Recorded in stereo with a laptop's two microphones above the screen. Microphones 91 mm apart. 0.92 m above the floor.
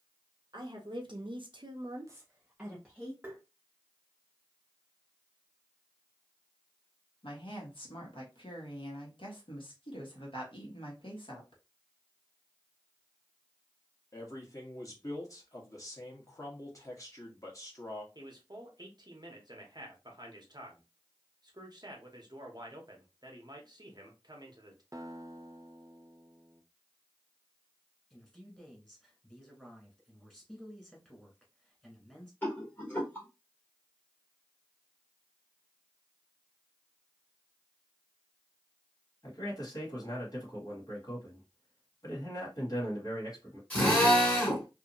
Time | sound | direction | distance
0.5 | a woman speaking | 50° right (ahead or behind) | 0.9 m
3.2 | tapping | 25° right (ahead or behind) | 0.7 m
7.2 | a woman speaking | 70° left (ahead or behind) | 1.2 m
14.1 | a man speaking | 35° left (ahead or behind) | 1.0 m
18.1 | a man speaking | 50° right (ahead or behind) | 0.8 m
24.9 | a guitar | 35° right (ahead or behind) | 0.5 m
28.1 | a man speaking | 5° left (ahead or behind) | 1.5 m
32.4 | a rattle | 25° left (ahead or behind) | 1.5 m
39.2 | a man speaking | 45° left (ahead or behind) | 1.5 m
43.7 | a drill | 15° left (ahead or behind) | 1.5 m